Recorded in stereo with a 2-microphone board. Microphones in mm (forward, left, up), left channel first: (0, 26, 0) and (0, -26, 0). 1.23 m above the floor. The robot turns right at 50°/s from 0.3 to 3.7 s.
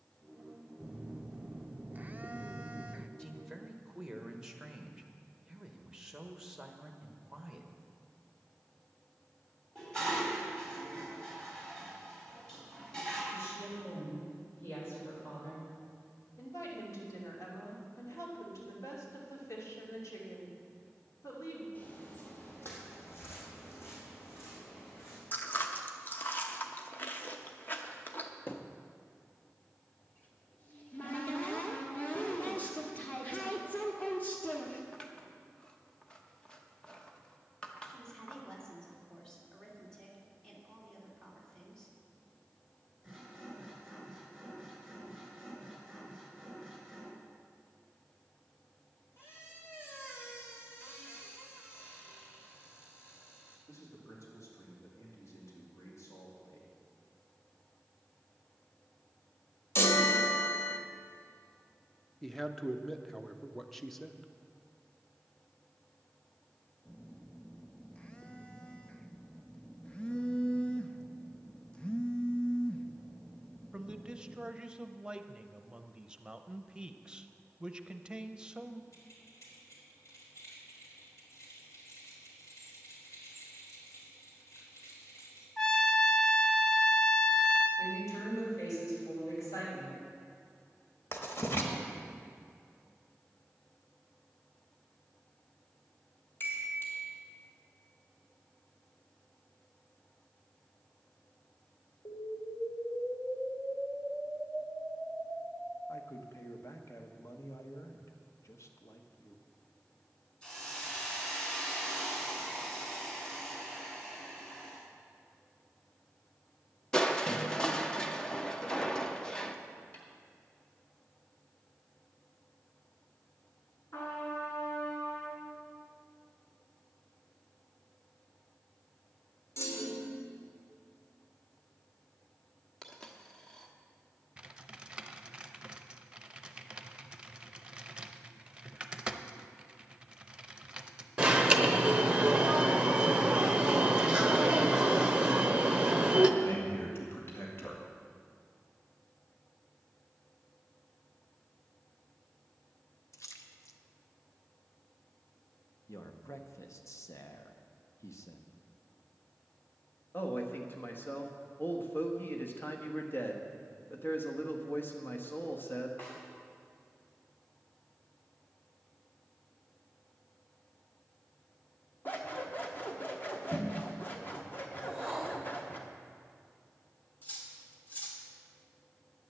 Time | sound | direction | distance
0.8 | a phone buzzing | 150° right | 0.5 m
3.2 | a man speaking | 15° left (ahead or behind) | 1.4 m
9.8 | dishes clattering | 15° left (ahead or behind) | 4 m
13.3 | a woman speaking | 45° left (ahead or behind) | 5.5 m
16.4 | a woman speaking | 85° left | 3 m
21.8 | footsteps | 30° left (ahead or behind) | 2 m
25.3 | chewing | 40° left (ahead or behind) | 0.9 m
28.5 | a thud | 35° left (ahead or behind) | 0.8 m
30.0 | a cupboard door | 35° left (ahead or behind) | 1.6 m
34.9 | scissors | 20° left (ahead or behind) | 1.1 m
37.9 | a woman speaking | 10° left (ahead or behind) | 3 m
43.0 | sawing | 5° right (ahead or behind) | 4 m
49.2 | a squeak | 45° left (ahead or behind) | 2.5 m
53.7 | a man speaking | 75° left (ahead or behind) | 3 m
59.8 | a chime | 50° left (ahead or behind) | 1.1 m
62.2 | a man speaking | 5° left (ahead or behind) | 0.8 m
66.8 | a phone buzzing | 20° left (ahead or behind) | 0.6 m
73.7 | a man speaking | 15° right (ahead or behind) | 0.7 m
78.9 | keys jangling | 75° left (ahead or behind) | 3.5 m
85.6 | a trumpet | 10° left (ahead or behind) | 0.9 m
87.8 | a woman speaking | 85° left | 5.5 m
91.1 | writing | 50° left (ahead or behind) | 1.4 m
96.4 | a chime | 45° left (ahead or behind) | 2 m
102.0 | an explosion | 75° left (ahead or behind) | 4.5 m
105.9 | a man speaking | 65° left (ahead or behind) | 1.1 m
110.4 | a hiss | 20° left (ahead or behind) | 4.5 m
116.9 | crushing | 15° left (ahead or behind) | 0.8 m
119.9 | a snare drum | 30° left (ahead or behind) | 1.8 m
123.9 | a trumpet | 55° left (ahead or behind) | 3.5 m
129.6 | a clunk | 60° left (ahead or behind) | 2 m
132.8 | a dropped coin | 10° left (ahead or behind) | 1.3 m
134.4 | typing on a keyboard | 20° right (ahead or behind) | 0.7 m
141.2 | an alarm | 20° right (ahead or behind) | 0.9 m
146.4 | a man speaking | 45° left (ahead or behind) | 2 m
153.1 | a splash | 70° left (ahead or behind) | 0.7 m
155.9 | a man speaking | 65° left (ahead or behind) | 0.9 m
160.1 | a man speaking | 40° left (ahead or behind) | 1.3 m
166.0 | a snare drum | 35° left (ahead or behind) | 4 m
172.1 | scissors | 35° left (ahead or behind) | 1.2 m
174.8 | a whoosh | 5° right (ahead or behind) | 2 m
177.2 | cutlery clinking | 35° left (ahead or behind) | 2.0 m